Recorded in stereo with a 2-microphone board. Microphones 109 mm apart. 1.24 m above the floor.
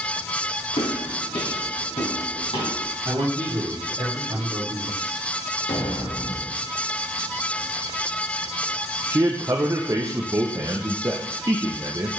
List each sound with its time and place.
0.8 s footsteps: 60° left (ahead or behind), 3.5 m; by 2.9 s 65° left (ahead or behind), 3 m
3.0 s a man speaking: 65° right (ahead or behind), 2 m
5.7 s an explosion: 70° left (ahead or behind), 1.5 m
9.1 s a man speaking: 30° right (ahead or behind), 0.6 m